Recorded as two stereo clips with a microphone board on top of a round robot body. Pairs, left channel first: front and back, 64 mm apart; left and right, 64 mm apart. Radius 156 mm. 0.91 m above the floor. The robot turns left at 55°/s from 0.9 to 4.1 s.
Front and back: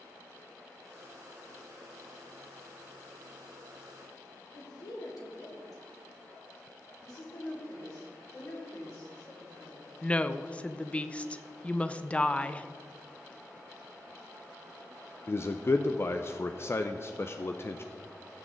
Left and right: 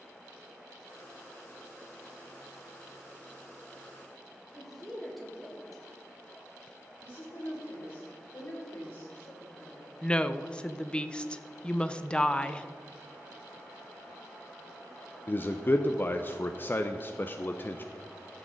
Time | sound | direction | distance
4.5 | a woman speaking | straight ahead | 3 m
7.0 | a woman speaking | 35° left | 3 m
10.0 | a woman speaking | 40° left | 0.8 m
15.3 | a man speaking | 40° left | 0.6 m